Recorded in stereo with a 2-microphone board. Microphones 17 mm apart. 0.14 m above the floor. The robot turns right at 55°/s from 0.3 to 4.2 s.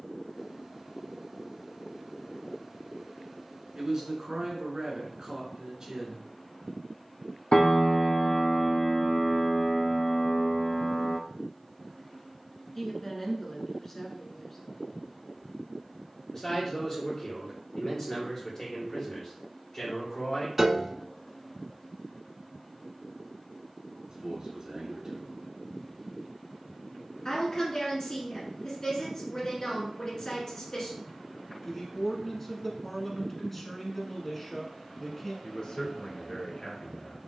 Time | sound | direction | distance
3.8 | a man speaking | 30° right (ahead or behind) | 1.5 m
7.5 | a piano | 60° left (ahead or behind) | 1.0 m
12.8 | a woman speaking | 20° left (ahead or behind) | 1.3 m
16.3 | a man speaking | 30° left (ahead or behind) | 2.5 m
20.6 | a piano | 25° right (ahead or behind) | 0.7 m
24.0 | a man speaking | 40° right (ahead or behind) | 1.7 m
27.2 | a woman speaking | 40° left (ahead or behind) | 2 m
31.6 | a man speaking | 15° left (ahead or behind) | 1.3 m
35.4 | a man speaking | 60° left (ahead or behind) | 2 m